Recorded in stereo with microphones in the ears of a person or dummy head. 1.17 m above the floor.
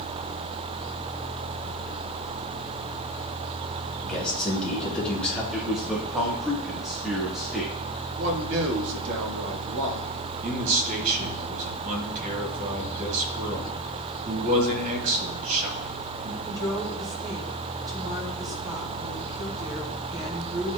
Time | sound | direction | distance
4.0 | a man speaking | 5° left (ahead or behind) | 2.5 m
5.5 | a man speaking | centre (ahead or behind) | 1.2 m
8.2 | a man speaking | 65° right (ahead or behind) | 1.5 m
10.4 | a man speaking | 40° right (ahead or behind) | 1.9 m
16.4 | a woman speaking | 20° right (ahead or behind) | 2.5 m